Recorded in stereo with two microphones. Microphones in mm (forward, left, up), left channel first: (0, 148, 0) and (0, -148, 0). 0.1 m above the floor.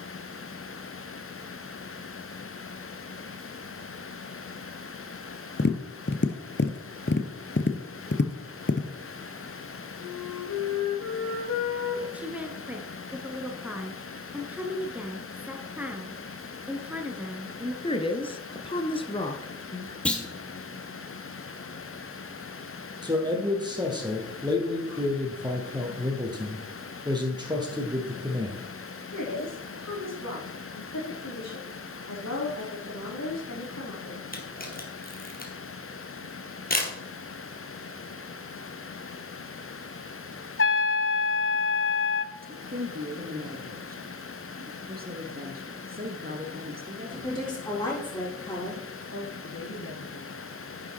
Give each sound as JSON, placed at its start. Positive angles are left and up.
{"t": 5.6, "sound": "tapping", "side_deg": 35, "distance_m": 1.5}
{"t": 10.0, "sound": "a flute", "side_deg": 75, "distance_m": 5.5}
{"t": 12.1, "sound": "a woman speaking", "side_deg": -5, "distance_m": 1.7}
{"t": 17.8, "sound": "a woman speaking", "side_deg": 20, "distance_m": 1.3}
{"t": 20.1, "sound": "a clunk", "side_deg": 5, "distance_m": 2.0}
{"t": 23.0, "sound": "a man speaking", "side_deg": -15, "distance_m": 3.0}
{"t": 29.1, "sound": "a woman speaking", "side_deg": 65, "distance_m": 5.5}
{"t": 34.3, "sound": "a camera shutter", "side_deg": 30, "distance_m": 3.0}
{"t": 40.6, "sound": "a trumpet", "side_deg": 45, "distance_m": 0.5}
{"t": 42.4, "sound": "a woman speaking", "side_deg": -30, "distance_m": 2.0}
{"t": 47.1, "sound": "a woman speaking", "side_deg": 15, "distance_m": 7.0}
{"t": 49.1, "sound": "a woman speaking", "side_deg": 75, "distance_m": 4.5}